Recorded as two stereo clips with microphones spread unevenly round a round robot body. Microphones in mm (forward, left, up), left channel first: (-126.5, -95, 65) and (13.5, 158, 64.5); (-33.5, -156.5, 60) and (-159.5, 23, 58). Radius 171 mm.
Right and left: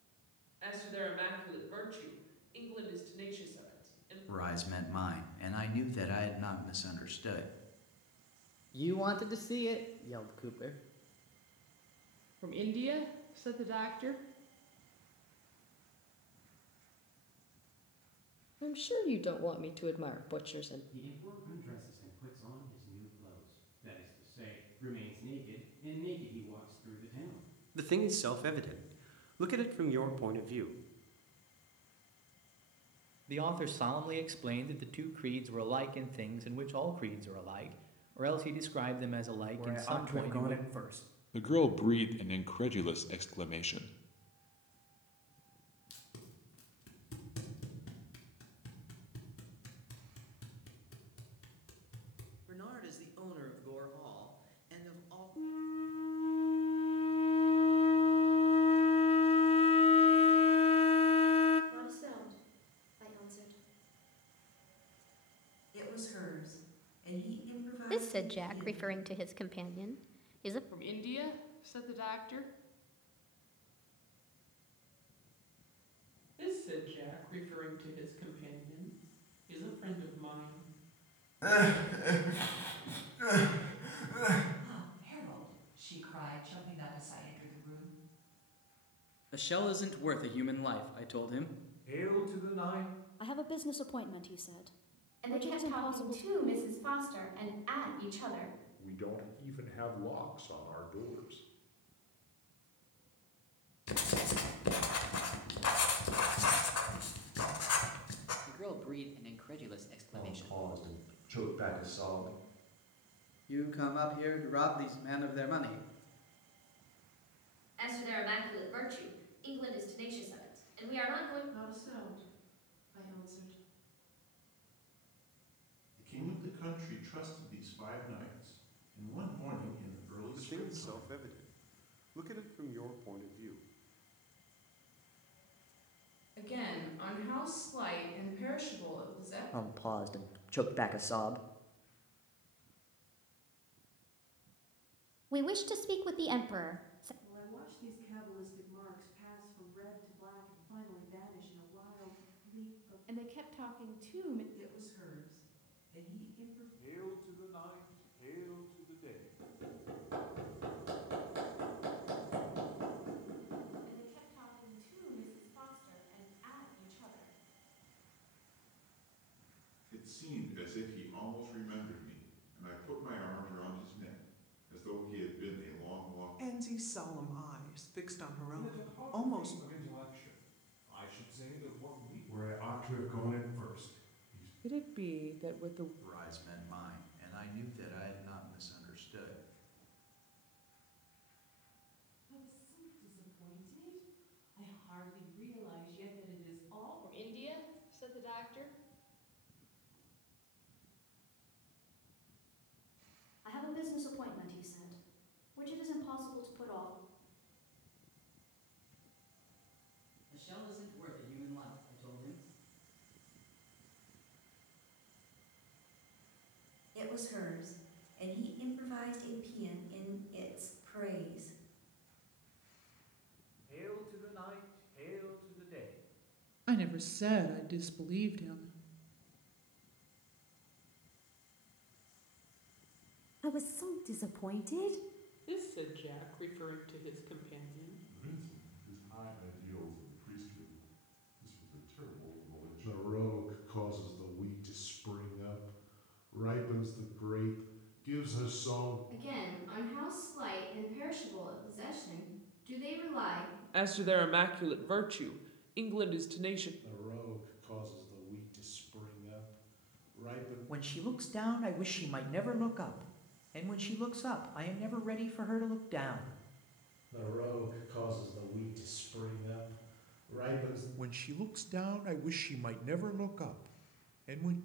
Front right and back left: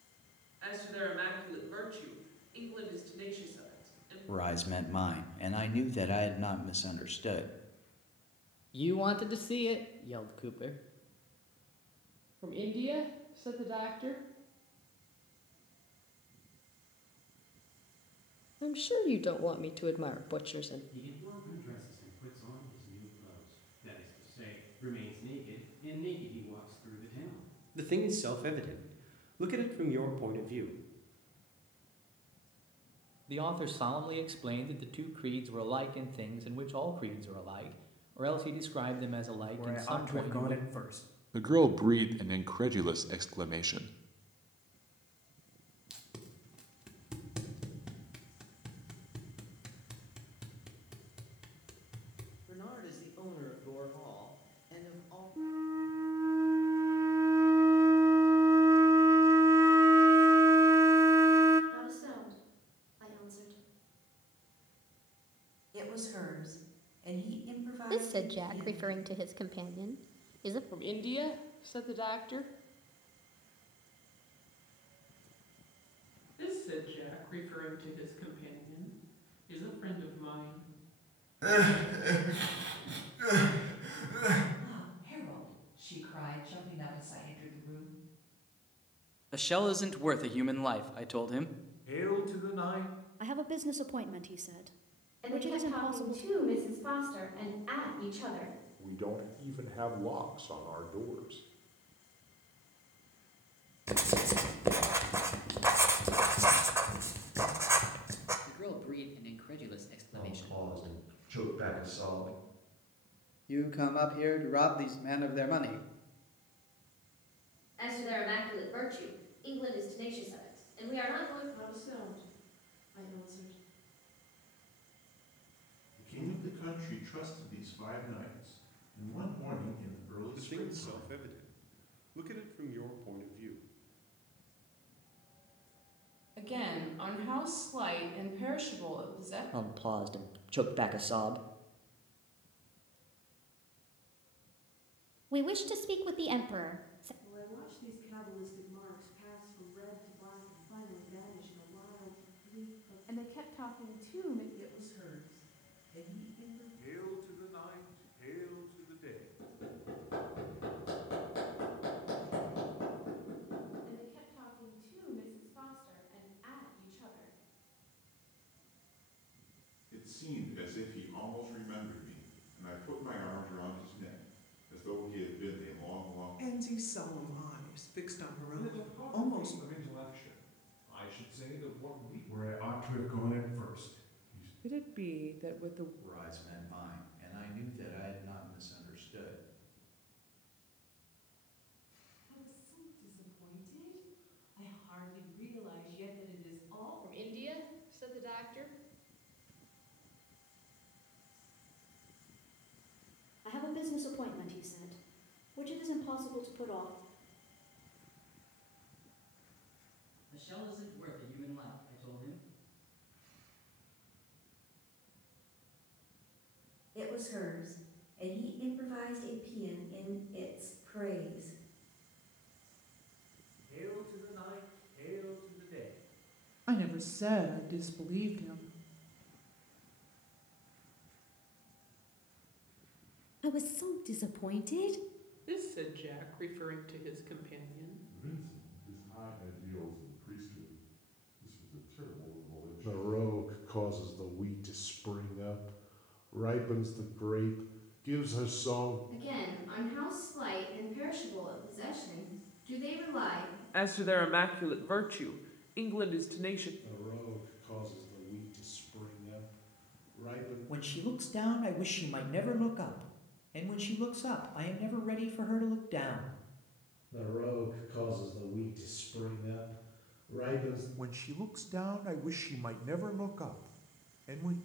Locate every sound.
0.6 s a woman speaking: 125° left, 4.5 m
4.3 s a man speaking: 110° right, 1.1 m
8.7 s a man speaking: 60° right, 0.6 m
12.4 s a woman speaking: 65° left, 0.9 m
18.6 s a woman speaking: 75° right, 0.7 m
20.9 s a man speaking: 20° right, 5.5 m
27.8 s a man speaking: 80° left, 1.0 m
33.3 s a man speaking: 90° left, 0.9 m
39.6 s a man speaking: 5° right, 1.2 m
41.3 s a man speaking: 175° right, 0.7 m
45.9 s tape being pulled: 150° right, 1.9 m
52.5 s a man speaking: 20° left, 1.4 m
55.4 s a flute: 170° right, 0.9 m
61.7 s a woman speaking: 120° left, 3 m
65.7 s a woman speaking: 165° right, 4 m
67.9 s a woman speaking: 155° left, 0.6 m
70.7 s a woman speaking: 120° right, 1.1 m
76.4 s a woman speaking: 10° right, 3 m
81.4 s crying: 160° left, 2.5 m
84.6 s a woman speaking: 20° left, 3.5 m
89.3 s a man speaking: 145° right, 1.0 m
91.9 s a man speaking: 60° right, 2.5 m
93.2 s a woman speaking: 170° left, 0.9 m
95.2 s a woman speaking: 40° left, 3.5 m
98.8 s a man speaking: 170° right, 2 m
103.9 s writing: 155° right, 1.5 m
108.5 s a man speaking: 30° right, 1.2 m
110.1 s a man speaking: 85° left, 3 m
113.5 s a man speaking: 90° right, 1.2 m
117.8 s a woman speaking: 25° left, 4 m
121.5 s a woman speaking: straight ahead, 7 m
126.0 s a man speaking: straight ahead, 5 m
130.3 s a man speaking: 135° left, 1.4 m
136.4 s a woman speaking: 175° right, 3.5 m
139.5 s a man speaking: 165° left, 1.0 m
145.3 s a woman speaking: 115° left, 0.9 m
147.2 s a woman speaking: 5° right, 7 m
153.1 s a woman speaking: 15° left, 1.4 m
154.5 s a woman speaking: 10° left, 6 m
156.8 s a man speaking: 50° right, 1.9 m
159.4 s hammering: straight ahead, 6 m
163.9 s a woman speaking: 35° left, 3.5 m
169.9 s a man speaking: straight ahead, 7.5 m
176.4 s a woman speaking: 30° right, 1.5 m
178.5 s a man speaking: 10° right, 4.5 m
182.3 s a man speaking: 35° right, 6.5 m
184.6 s a woman speaking: 120° left, 0.7 m
186.0 s a man speaking: 75° left, 2 m
192.3 s a woman speaking: 35° right, 5 m
197.0 s a woman speaking: 175° left, 2.5 m
203.4 s a woman speaking: 115° right, 1.8 m
210.3 s a man speaking: 10° right, 5 m
216.9 s a woman speaking: 40° left, 3 m
223.7 s a man speaking: 150° left, 2.5 m
226.7 s a woman speaking: 60° left, 0.9 m
233.4 s a woman speaking: 40° right, 0.8 m
235.5 s a woman speaking: 170° left, 1.7 m
238.1 s a man speaking: 25° left, 3 m
242.8 s a man speaking: 130° right, 1.6 m
249.1 s a woman speaking: 5° right, 6.5 m
253.7 s a woman speaking: 15° left, 0.7 m
256.8 s a man speaking: straight ahead, 1.9 m
260.7 s a man speaking: 35° right, 1.3 m
267.1 s a man speaking: straight ahead, 2 m
271.0 s a man speaking: 65° left, 0.7 m